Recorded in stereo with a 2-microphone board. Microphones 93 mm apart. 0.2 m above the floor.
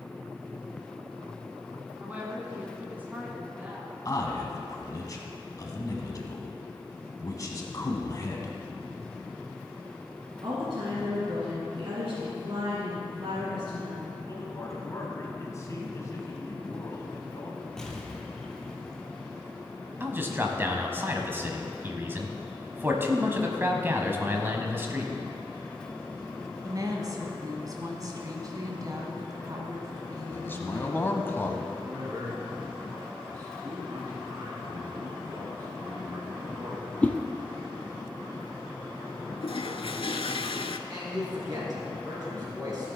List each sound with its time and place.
2.0 s a woman speaking: 20° right (ahead or behind), 2 m
4.0 s a man speaking: 40° left (ahead or behind), 1.4 m
10.4 s a woman speaking: 55° right (ahead or behind), 2.5 m
14.3 s a man speaking: 35° left (ahead or behind), 1.8 m
17.8 s an explosion: 5° left (ahead or behind), 1.3 m
20.0 s a man speaking: 25° right (ahead or behind), 1.1 m
26.6 s a woman speaking: 40° right (ahead or behind), 1.6 m
30.3 s a man speaking: 25° left (ahead or behind), 1.0 m
31.8 s a man speaking: 40° right (ahead or behind), 2.5 m
37.0 s a whoosh: 15° left (ahead or behind), 0.8 m
39.4 s a toilet flushing: 75° left (ahead or behind), 0.5 m
40.9 s a man speaking: 40° right (ahead or behind), 4 m